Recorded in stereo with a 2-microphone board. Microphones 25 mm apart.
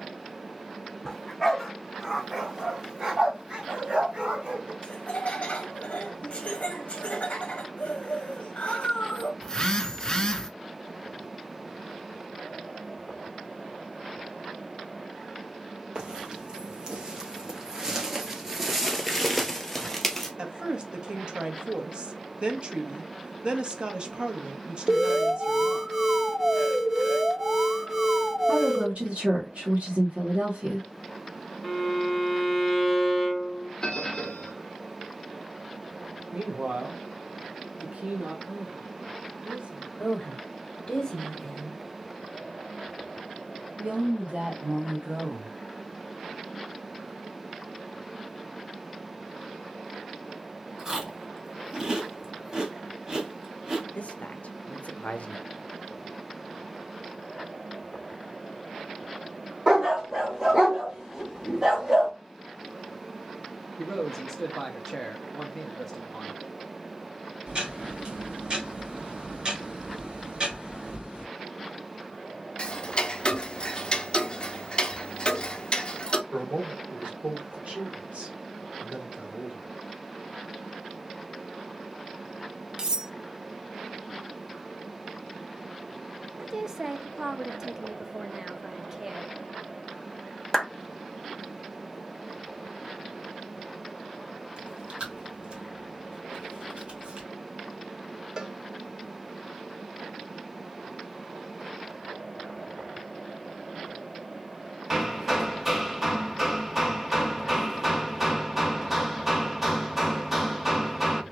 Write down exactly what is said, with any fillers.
The king tried force, then treaty, then a Scottish parliament which did not answer law. I will go to the church, which is in Philadelphia. Meanwhile, the king not home. Oh, how dizzy I am. We only knew that long ago. He rose and stood by her chair, one hand resting upon it. For a moment, it was both children's, and then it got older. I dare say Papa would have taken me before now if I had cared.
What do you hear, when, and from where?
1.1 s a dog barking: 25° left (ahead or behind), 1.0 m; by 4.7 s 35° right (ahead or behind), 2.5 m
4.8 s laughter: 50° left (ahead or behind), 0.8 m
9.4 s a phone buzzing: 25° left (ahead or behind), 0.7 m
15.9 s footsteps: 30° right (ahead or behind), 1.7 m; by 20.3 s 5° left (ahead or behind), 1.7 m
20.4 s a woman speaking: 50° right (ahead or behind), 0.9 m
24.9 s an alarm: 30° right (ahead or behind), 0.7 m
28.5 s a woman speaking: 70° right (ahead or behind), 1.5 m
31.6 s a violin: 10° right (ahead or behind), 0.8 m
33.8 s a bell: 35° left (ahead or behind), 1.1 m
36.3 s a man speaking: 60° right (ahead or behind), 1.3 m
38.5 s a woman speaking: 45° right (ahead or behind), 0.8 m
40.0 s a woman speaking: 45° left (ahead or behind), 1.2 m
43.8 s a woman speaking: 70° right (ahead or behind), 1.1 m
50.8 s chewing: 20° right (ahead or behind), 1.8 m
54.0 s a man speaking: 75° left (ahead or behind), 0.7 m
59.7 s a dog barking: 15° right (ahead or behind), 1.4 m
63.8 s a man speaking: 15° left (ahead or behind), 0.7 m
67.5 s ticking: 40° right (ahead or behind), 2.5 m
72.6 s ticking: 35° left (ahead or behind), 0.6 m
76.3 s a man speaking: 75° right (ahead or behind), 1.8 m
82.8 s cutlery clinking: 20° right (ahead or behind), 0.6 m
86.4 s a woman speaking: 25° right (ahead or behind), 0.6 m
90.5 s a clap: 15° left (ahead or behind), 1.1 m
94.6 s chewing: 35° right (ahead or behind), 2.5 m
98.4 s a cowbell: 30° right (ahead or behind), 0.6 m
104.9 s hammering: 15° right (ahead or behind), 0.9 m